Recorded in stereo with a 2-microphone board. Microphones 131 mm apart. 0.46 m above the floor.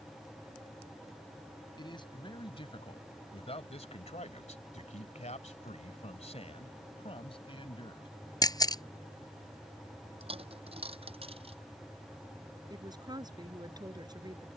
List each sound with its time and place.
1.8 s a man speaking: 35° left (ahead or behind); by 8.2 s 40° left (ahead or behind)
8.4 s a camera shutter: 30° left (ahead or behind)
10.2 s a dropped coin: 50° right (ahead or behind)
12.7 s a woman speaking: 30° right (ahead or behind)